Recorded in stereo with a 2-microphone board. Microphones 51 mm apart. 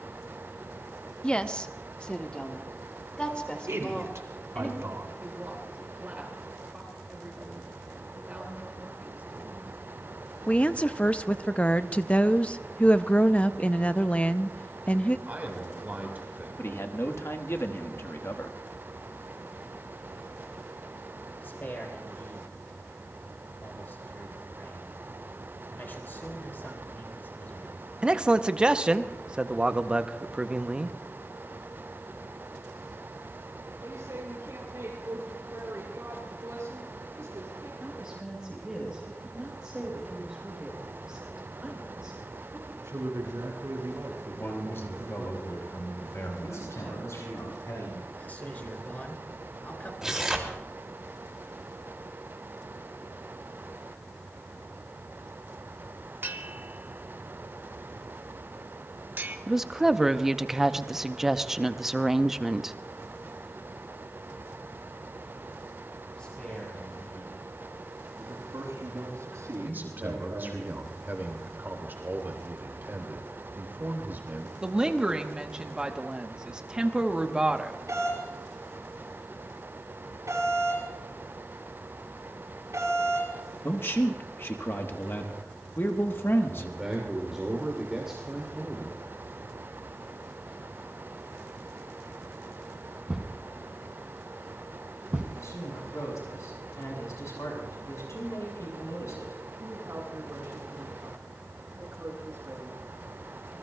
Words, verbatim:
Yes, said Adela. That's best of all. Idiot, I thought. They walked, laughed, talked to everybody without much more. We answer first with regard to those who have grown up in another land and who I am inclined to think. But he had no time given him to recover. Spare indeed. Almost agreed with Ray. I should soon be sunk beneath his misery. An excellent suggestion, said the Wogglebug approvingly. They say we can't make Oak Prairie God blessing. This was how his fancy is. He could not say that he was regaling himself. I was. To live exactly the life that one most fellow would from the family. This time, let's shoot off heading. As soon as you are gone, I'll cut the It was clever of you to catch at the suggestion of this arrangement. Spare indeed. If at first you don't succeed, in September, Sriram, having accomplished all that he had intended, informed his men. The lingering mentioned by Delens is tempo rubato. Don't shoot, she cried to the latter. We're both friends. The banquet was over, the guests went home. Soon wrote this, and is disheartened because too many people notice it. He helped her worship in the car. The cloak was ready.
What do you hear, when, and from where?
1.2 s a woman speaking: 20° left (ahead or behind), 0.6 m
3.7 s a man speaking: 65° right (ahead or behind), 2.5 m
5.2 s a woman speaking: 30° right (ahead or behind), 3.5 m
10.5 s a woman speaking: 25° left (ahead or behind), 0.5 m
15.3 s a man speaking: 35° right (ahead or behind), 4 m
16.6 s a man speaking: 55° left (ahead or behind), 1.2 m
21.4 s a man speaking: 40° left (ahead or behind), 4 m
28.0 s a man speaking: 20° right (ahead or behind), 0.7 m
33.8 s a woman speaking: 75° right (ahead or behind), 3 m
37.8 s a woman speaking: 15° right (ahead or behind), 4 m
42.8 s a man speaking: 70° right (ahead or behind), 6.5 m
44.4 s a man speaking: 50° left (ahead or behind), 4 m
46.4 s a man speaking: 70° left (ahead or behind), 7.5 m
48.2 s a man speaking: 35° left (ahead or behind), 3 m
50.0 s tearing paper: 10° right (ahead or behind), 2 m
56.2 s a bell: 40° right (ahead or behind), 1.1 m
59.5 s a woman speaking: 5° right (ahead or behind), 0.6 m
66.2 s a man speaking: 15° left (ahead or behind), 4.5 m
68.2 s a man speaking: 70° right (ahead or behind), 8 m
69.6 s a man speaking: 40° right (ahead or behind), 3.5 m
74.6 s a woman speaking: 15° right (ahead or behind), 1.0 m
77.9 s a doorbell: 70° right (ahead or behind), 9 m
83.6 s a man speaking: 45° left (ahead or behind), 1.1 m
86.5 s a man speaking: 15° right (ahead or behind), 3 m
93.1 s a thud: 15° right (ahead or behind), 1.4 m
95.3 s a woman speaking: 75° left (ahead or behind), 8 m
99.6 s a woman speaking: 50° right (ahead or behind), 9.5 m